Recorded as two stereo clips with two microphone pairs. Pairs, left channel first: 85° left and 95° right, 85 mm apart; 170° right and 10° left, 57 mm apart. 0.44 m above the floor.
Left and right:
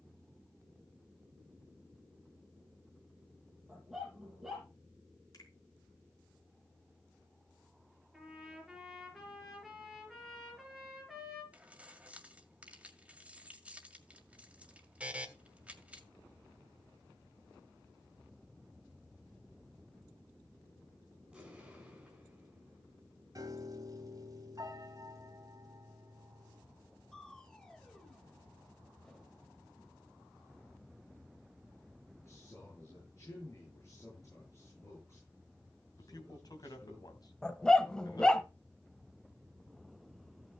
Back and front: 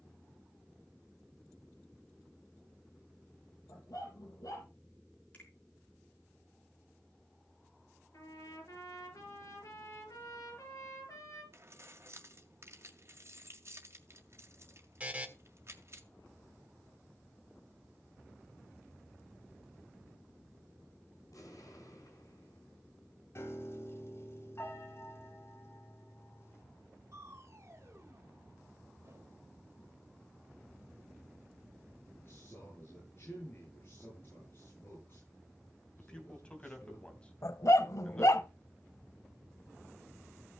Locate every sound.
3.7 s a dog barking: straight behind, 3.5 m
5.3 s a finger snap: 130° left, 5 m
8.1 s a trumpet: 175° left, 5.5 m
11.5 s keys jangling: 20° right, 1.8 m
15.0 s a buzzer: 35° right, 1.5 m
21.3 s an explosion: 175° right, 4.5 m
23.4 s a piano: 135° right, 2.5 m
27.1 s crushing: 5° left, 2 m
32.2 s a man speaking: 140° left, 9 m
36.0 s a man speaking: 120° left, 2.5 m
37.4 s a dog barking: 165° left, 0.9 m